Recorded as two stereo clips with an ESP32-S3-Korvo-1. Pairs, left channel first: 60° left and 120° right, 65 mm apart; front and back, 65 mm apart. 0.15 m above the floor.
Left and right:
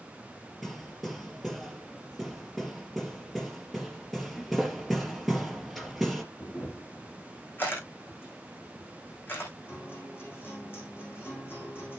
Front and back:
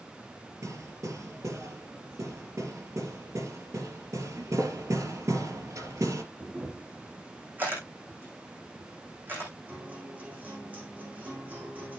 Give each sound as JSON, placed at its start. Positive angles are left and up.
{"t": 0.6, "sound": "hammering", "azimuth_deg": 150, "distance_m": 3.0}
{"t": 6.4, "sound": "a camera shutter", "azimuth_deg": 120, "distance_m": 6.0}
{"t": 9.7, "sound": "a guitar", "azimuth_deg": 115, "distance_m": 7.5}